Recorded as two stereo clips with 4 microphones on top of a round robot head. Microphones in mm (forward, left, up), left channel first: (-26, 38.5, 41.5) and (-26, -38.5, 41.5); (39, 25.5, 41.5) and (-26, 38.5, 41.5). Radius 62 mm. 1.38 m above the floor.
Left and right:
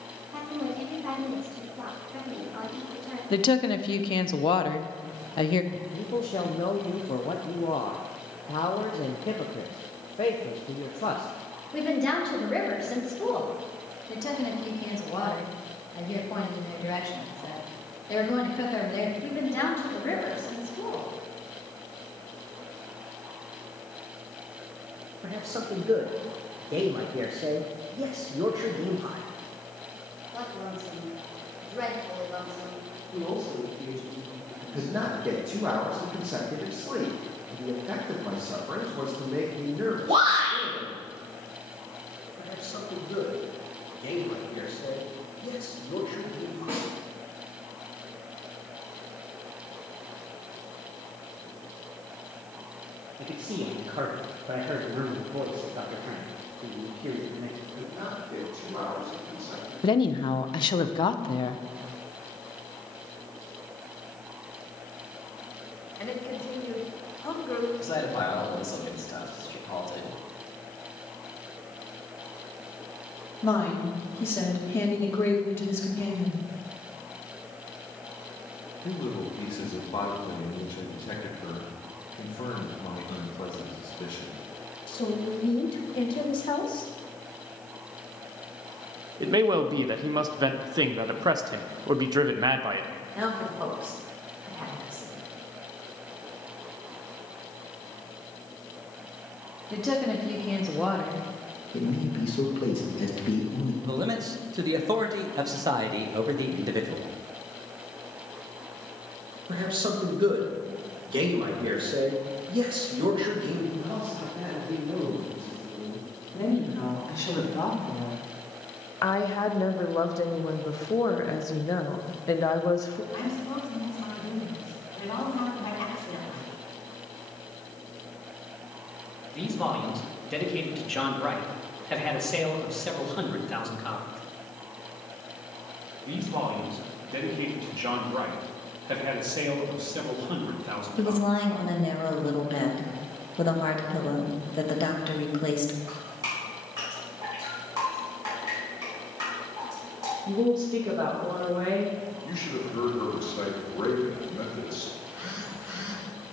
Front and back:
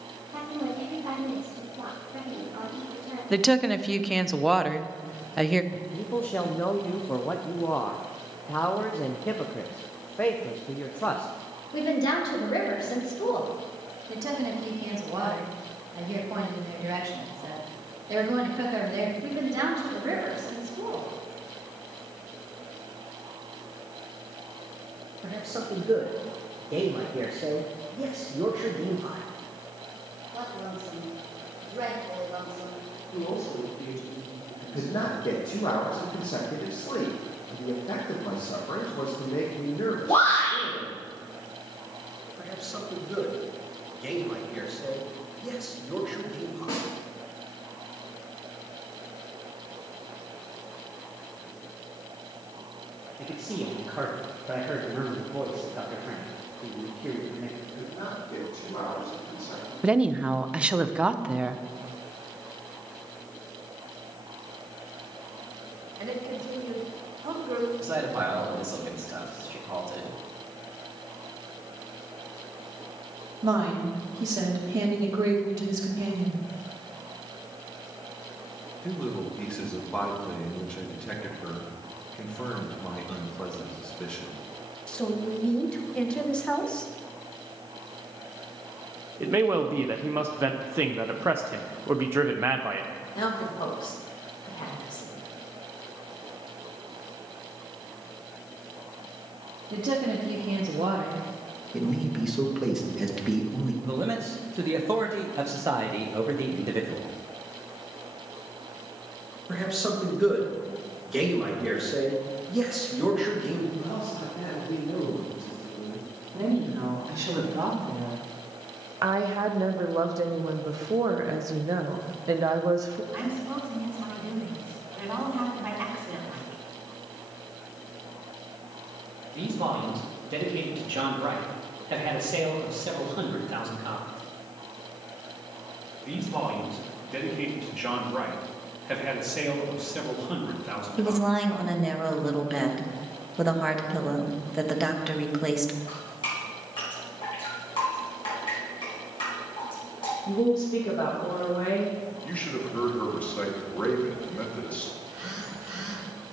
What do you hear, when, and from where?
0.3 s a woman speaking: 140° right, 2.5 m; by 3.2 s 175° right, 1.8 m
3.3 s a woman speaking: 80° left, 0.6 m
5.7 s a man speaking: 55° left, 0.6 m
11.7 s a woman speaking: 5° left, 1.6 m
14.1 s a woman speaking: 130° left, 2.0 m
19.2 s a woman speaking: 140° left, 3 m
25.2 s a man speaking: 135° right, 0.8 m
30.3 s a woman speaking: 175° right, 2 m
33.1 s a woman speaking: 10° right, 3.5 m
34.6 s a man speaking: 20° right, 1.2 m
40.1 s a shout: 70° right, 4.5 m
42.4 s a man speaking: 85° left, 1.9 m
46.7 s a snare drum: 25° right, 3.5 m
53.2 s a man speaking: 115° right, 1.0 m
57.6 s a man speaking: 45° right, 4 m
59.8 s a woman speaking: 95° left, 0.6 m
66.0 s a woman speaking: 150° left, 1.2 m
67.8 s a man speaking: 130° left, 3 m
73.4 s a woman speaking: 145° left, 2.5 m
78.8 s a man speaking: 65° left, 1.4 m
84.9 s a woman speaking: 65° left, 1.2 m
89.2 s a man speaking: 125° right, 0.6 m
93.2 s a woman speaking: 20° right, 1.8 m
99.7 s a woman speaking: straight behind, 0.9 m
101.7 s a man speaking: 85° left, 1.8 m
103.8 s a man speaking: 130° right, 0.7 m
109.5 s a man speaking: 105° right, 1.7 m
113.7 s a man speaking: 35° right, 3.5 m
116.3 s a woman speaking: 135° left, 2.5 m
119.0 s a woman speaking: 135° left, 0.7 m
123.1 s a woman speaking: 105° left, 3.5 m
129.3 s a man speaking: 175° left, 1.9 m
136.0 s a man speaking: 110° right, 1.7 m
141.0 s a woman speaking: 85° left, 1.4 m
145.9 s dripping: 35° right, 3 m
150.3 s a woman speaking: 50° right, 1.8 m
152.2 s a man speaking: 55° left, 1.9 m
155.0 s a phone buzzing: 145° right, 4.5 m